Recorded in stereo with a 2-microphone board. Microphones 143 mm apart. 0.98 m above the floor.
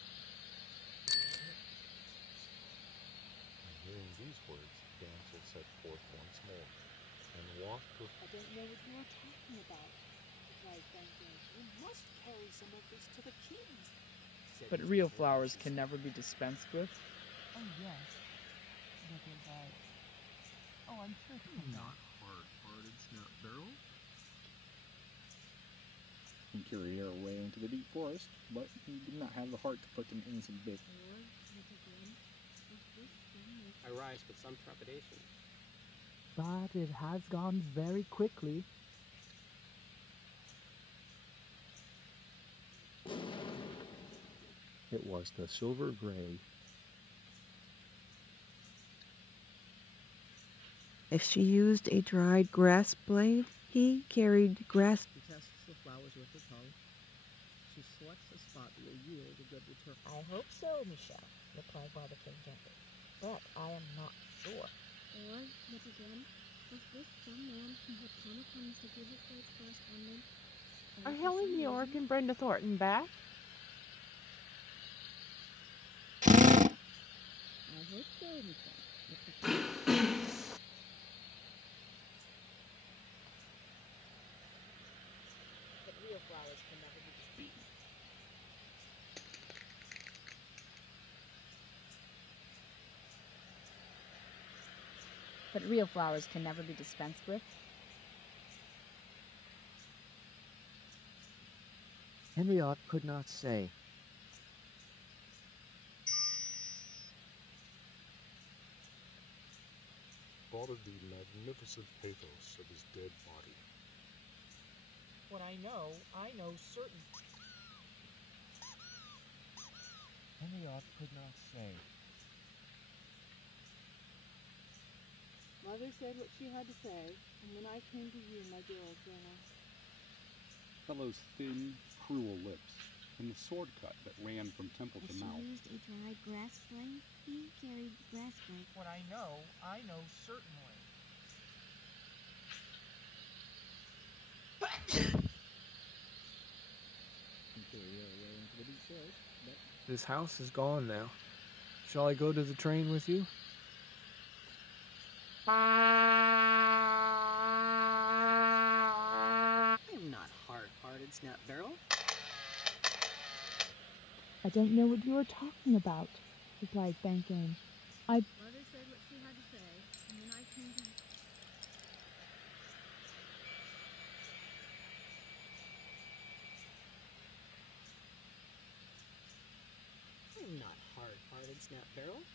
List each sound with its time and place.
1.1 s a bicycle bell: 30° right (ahead or behind)
3.6 s a man speaking: 35° right (ahead or behind)
8.2 s a woman speaking: 55° left (ahead or behind)
11.5 s a man speaking: 70° left (ahead or behind)
14.7 s a woman speaking: 70° left (ahead or behind)
17.5 s a woman speaking: 10° left (ahead or behind)
21.5 s a man speaking: 10° left (ahead or behind)
26.5 s a man speaking: 45° right (ahead or behind)
30.9 s a woman speaking: 80° left
33.8 s a man speaking: centre (ahead or behind)
36.4 s a man speaking: 10° left (ahead or behind)
43.0 s an explosion: 35° left (ahead or behind)
44.9 s a man speaking: 35° right (ahead or behind)
51.1 s a woman speaking: 10° left (ahead or behind)
55.1 s a man speaking: 30° left (ahead or behind)
60.0 s a woman speaking: 55° left (ahead or behind)
65.1 s a woman speaking: 35° right (ahead or behind)
71.0 s a woman speaking: 20° left (ahead or behind)
76.2 s a drill: 60° right (ahead or behind)
77.7 s a woman speaking: 40° right (ahead or behind)
79.4 s throat clearing: 5° right (ahead or behind)
85.9 s a woman speaking: 50° left (ahead or behind)
87.4 s whispering: 15° right (ahead or behind)
89.2 s crushing: centre (ahead or behind)
95.5 s a woman speaking: 30° left (ahead or behind)
102.4 s a man speaking: 25° right (ahead or behind)
106.1 s a bell: 5° left (ahead or behind)
110.5 s a man speaking: 50° left (ahead or behind)
115.3 s a woman speaking: 50° right (ahead or behind)
117.1 s a squeak: 15° left (ahead or behind)
120.4 s a man speaking: 55° left (ahead or behind)
125.6 s a woman speaking: 65° left (ahead or behind)
130.9 s a man speaking: 60° right (ahead or behind)
135.0 s a woman speaking: 55° right (ahead or behind)
138.8 s a woman speaking: 5° right (ahead or behind)
144.6 s a sneeze: 5° right (ahead or behind)
147.6 s a man speaking: 40° left (ahead or behind)
149.9 s a man speaking: 15° right (ahead or behind)
155.5 s a trumpet: 35° right (ahead or behind)
159.9 s a man speaking: 5° left (ahead or behind)
161.9 s a camera shutter: 5° right (ahead or behind)
164.4 s a woman speaking: 40° left (ahead or behind)
168.4 s a woman speaking: 5° right (ahead or behind)
169.9 s a clink: 85° left
173.4 s a flute: 45° right (ahead or behind)
180.3 s a man speaking: 60° left (ahead or behind)